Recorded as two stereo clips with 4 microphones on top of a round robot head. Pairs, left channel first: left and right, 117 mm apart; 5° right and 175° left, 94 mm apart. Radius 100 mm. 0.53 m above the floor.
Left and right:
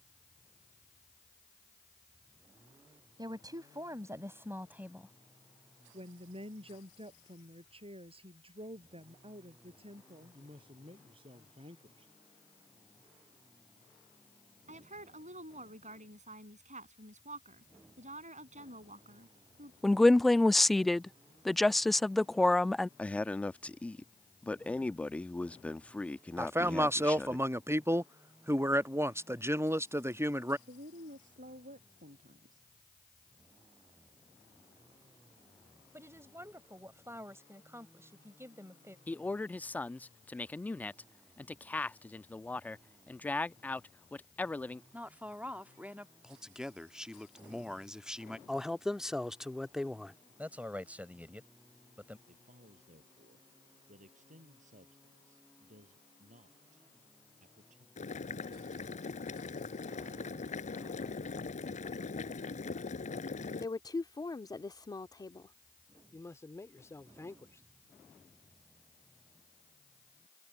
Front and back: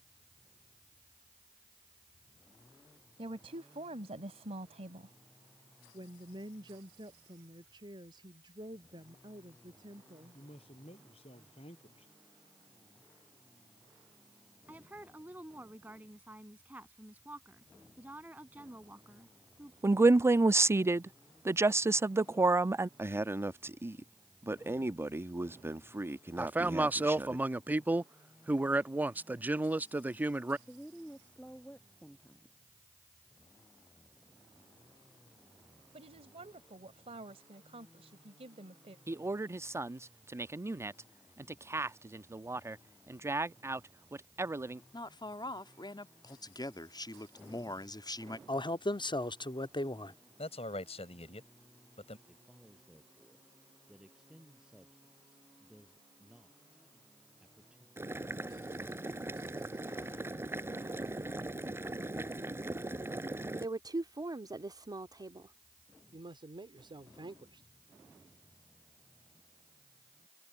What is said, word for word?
There were two forms at this small table. When the men jumped up from their chairs, he drove them out of the temple. You must admit yourself vanquished. I have heard a little more regarding the Siamese cats from Miss Walker, the daughter of General Walker. Who... When Gwynplaine was seated, the justice of the quorum and... I had enough to eat, but anybody who has been free cannot I found myself among a people who were at once the gentlest of the human race. The reading is slow work sometimes. But it is wonderful what flowers can accomplish if you give them a favor. He ordered his sons to make a new net and to cast it into the water and drag out whatever living not far off ran up. Altogether, she looked more as if she might all help themselves to what they want. That's all right, said the idiot. But the... It follows, therefore, that extended substance does not appertain. There were two forms at this small table. You must admit yourself vanquished.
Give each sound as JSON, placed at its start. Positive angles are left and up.
{"t": 3.2, "sound": "a woman speaking", "azimuth_deg": -145}
{"t": 5.9, "sound": "a woman speaking", "azimuth_deg": -130}
{"t": 10.3, "sound": "a man speaking", "azimuth_deg": -40}
{"t": 14.7, "sound": "a woman speaking", "azimuth_deg": -105}
{"t": 19.8, "sound": "a woman speaking", "azimuth_deg": 180}
{"t": 23.0, "sound": "a man speaking", "azimuth_deg": 155}
{"t": 26.4, "sound": "a man speaking", "azimuth_deg": -135}
{"t": 30.7, "sound": "a woman speaking", "azimuth_deg": -85}
{"t": 35.9, "sound": "a woman speaking", "azimuth_deg": -160}
{"t": 39.1, "sound": "a man speaking", "azimuth_deg": 155}
{"t": 44.9, "sound": "a woman speaking", "azimuth_deg": -15}
{"t": 46.2, "sound": "a man speaking", "azimuth_deg": -5}
{"t": 48.5, "sound": "a man speaking", "azimuth_deg": -5}
{"t": 50.4, "sound": "a man speaking", "azimuth_deg": -10}
{"t": 52.3, "sound": "a man speaking", "azimuth_deg": -100}
{"t": 58.0, "sound": "boiling", "azimuth_deg": 110}
{"t": 63.6, "sound": "a woman speaking", "azimuth_deg": 140}
{"t": 66.1, "sound": "a man speaking", "azimuth_deg": 155}